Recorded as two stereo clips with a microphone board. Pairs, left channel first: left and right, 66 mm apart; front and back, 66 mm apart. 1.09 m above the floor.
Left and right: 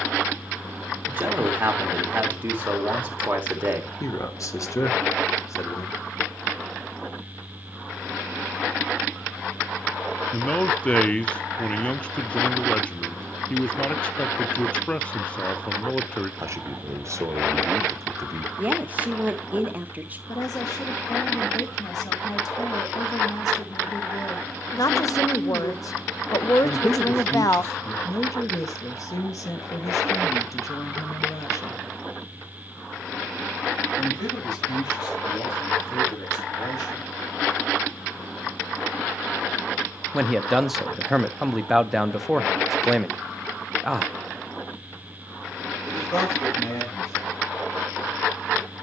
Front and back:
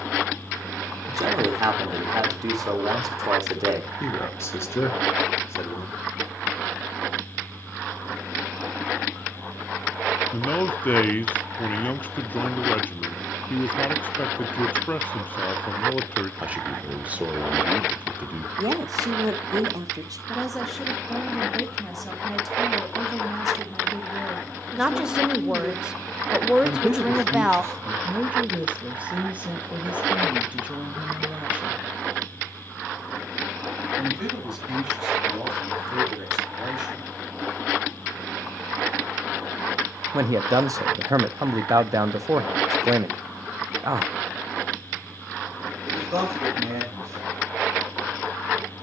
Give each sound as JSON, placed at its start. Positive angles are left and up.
{"t": 1.1, "sound": "a man speaking", "azimuth_deg": -150, "distance_m": 2.0}
{"t": 4.0, "sound": "a man speaking", "azimuth_deg": 50, "distance_m": 1.2}
{"t": 10.3, "sound": "a man speaking", "azimuth_deg": 35, "distance_m": 0.5}
{"t": 16.4, "sound": "a man speaking", "azimuth_deg": -115, "distance_m": 0.8}
{"t": 18.6, "sound": "a woman speaking", "azimuth_deg": -155, "distance_m": 0.9}
{"t": 20.3, "sound": "a woman speaking", "azimuth_deg": 90, "distance_m": 1.6}
{"t": 24.8, "sound": "a woman speaking", "azimuth_deg": 105, "distance_m": 0.8}
{"t": 26.6, "sound": "a man speaking", "azimuth_deg": 135, "distance_m": 1.3}
{"t": 28.0, "sound": "a woman speaking", "azimuth_deg": 115, "distance_m": 1.5}
{"t": 34.0, "sound": "a man speaking", "azimuth_deg": 100, "distance_m": 5.5}
{"t": 40.1, "sound": "a man speaking", "azimuth_deg": -175, "distance_m": 0.6}
{"t": 45.9, "sound": "a man speaking", "azimuth_deg": 140, "distance_m": 4.5}